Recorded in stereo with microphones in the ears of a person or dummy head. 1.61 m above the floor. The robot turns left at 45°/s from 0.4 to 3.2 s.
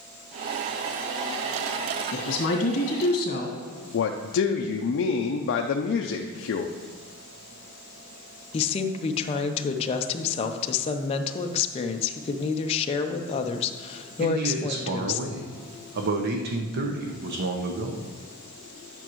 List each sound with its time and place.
2.1 s a woman speaking: 105° left, 1.7 m; by 3.6 s 55° left, 1.7 m
3.9 s a man speaking: 70° left (ahead or behind), 0.5 m
8.5 s a woman speaking: 35° left (ahead or behind), 0.7 m
14.2 s a man speaking: 55° right (ahead or behind), 0.8 m